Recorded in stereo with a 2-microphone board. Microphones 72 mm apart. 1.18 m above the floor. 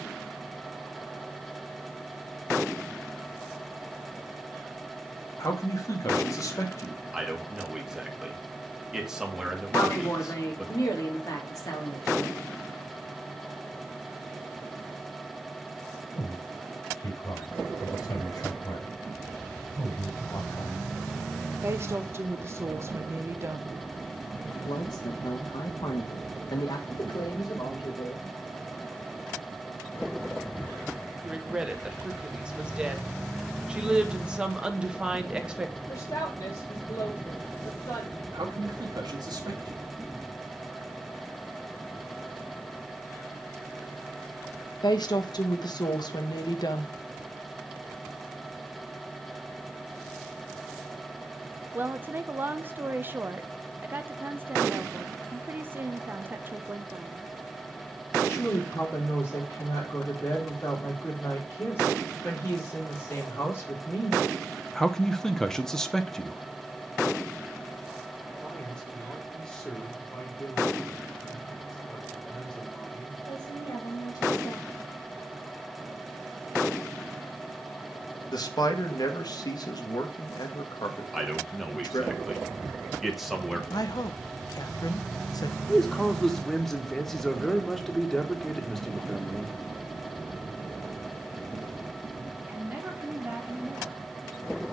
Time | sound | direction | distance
5.4 | a man speaking | 50° left (ahead or behind) | 1.5 m
7.1 | a man speaking | 10° right (ahead or behind) | 1.7 m
9.7 | a woman speaking | 50° left (ahead or behind) | 2.5 m
16.1 | a man speaking | 50° left (ahead or behind) | 4 m
21.6 | a woman speaking | 40° right (ahead or behind) | 1.0 m
24.6 | a man speaking | 90° left | 0.8 m
26.9 | a man speaking | 65° left (ahead or behind) | 3.5 m
31.2 | a woman speaking | 15° right (ahead or behind) | 0.9 m
35.9 | a woman speaking | 40° left (ahead or behind) | 3.5 m
38.3 | a man speaking | 70° right (ahead or behind) | 1.8 m
44.8 | a woman speaking | 75° left (ahead or behind) | 1.0 m
51.7 | a woman speaking | 30° right (ahead or behind) | 0.6 m
58.2 | a woman speaking | 35° left (ahead or behind) | 3 m
64.8 | a man speaking | 5° left (ahead or behind) | 0.6 m
68.4 | a man speaking | 10° left (ahead or behind) | 2.5 m
73.3 | a woman speaking | 75° left (ahead or behind) | 1.8 m
78.3 | a man speaking | 70° left (ahead or behind) | 1.3 m
81.1 | a man speaking | centre (ahead or behind) | 1.4 m
83.7 | a man speaking | 60° left (ahead or behind) | 0.6 m
85.7 | a man speaking | 5° left (ahead or behind) | 1.1 m
92.5 | a woman speaking | 25° right (ahead or behind) | 1.7 m